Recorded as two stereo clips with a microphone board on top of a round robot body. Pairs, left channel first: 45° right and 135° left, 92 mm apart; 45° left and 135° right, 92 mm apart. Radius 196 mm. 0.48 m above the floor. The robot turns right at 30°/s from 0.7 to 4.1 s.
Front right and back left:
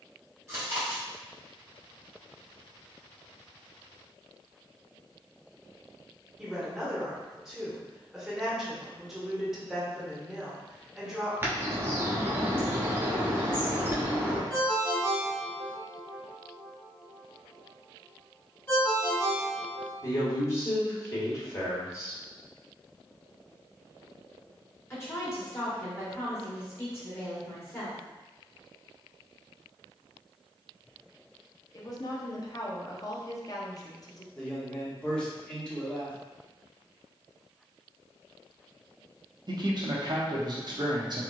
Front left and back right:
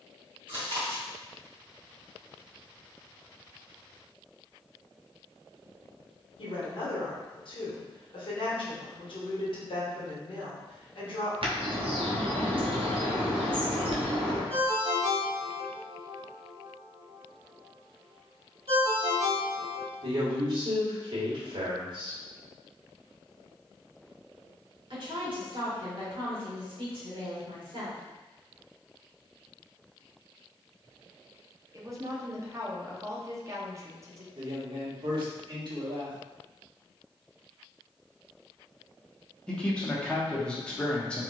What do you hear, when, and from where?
0.5 s chewing: 165° right, 1.7 m; by 1.0 s 155° right, 1.7 m
6.4 s a woman speaking: 50° left, 1.6 m
11.4 s a bird: 160° right, 0.9 m
14.5 s a ringtone: 115° right, 2.0 m
20.0 s a woman speaking: 105° right, 1.8 m
24.9 s a woman speaking: 105° right, 1.9 m
31.7 s a woman speaking: 85° right, 1.0 m
34.4 s a man speaking: 125° right, 1.6 m
39.5 s a man speaking: 120° left, 1.3 m